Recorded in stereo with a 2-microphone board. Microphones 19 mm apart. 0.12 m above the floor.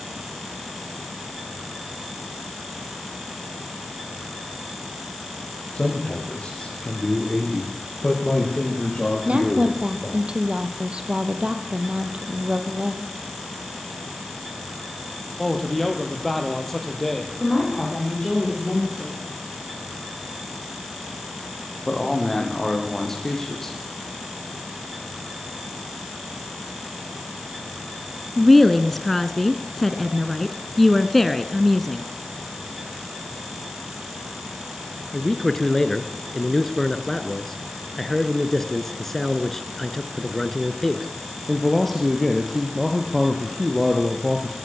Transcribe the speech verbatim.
Some chemists can do eighty, but my fingers are Nat went back into the office while the doctor mounted and rode away. Oh, to be out of the battle on such a day. For my part, I enjoyed it immensely. But all men are of one species. Really, Miss Crosby, said Edna Wright, you are very amusing. A week or two later, in the New Smyrna flatwoods, I heard in the distance a sound which I took for the grunting of pigs. In velocity again, it seems not uncommon to see rival and fawfish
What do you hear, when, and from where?
5.7 s a man speaking: 60° left (ahead or behind), 6.5 m; by 10.2 s 40° left (ahead or behind), 7 m
9.2 s a woman speaking: 65° right (ahead or behind), 3 m
15.4 s a man speaking: 15° left (ahead or behind), 3.5 m
17.4 s a woman speaking: 25° left (ahead or behind), 9.5 m
21.9 s a man speaking: 20° left (ahead or behind), 6.5 m
28.4 s a woman speaking: 10° left (ahead or behind), 1.0 m
35.1 s a man speaking: 15° left (ahead or behind), 1.8 m
41.5 s a man speaking: 5° left (ahead or behind), 2.5 m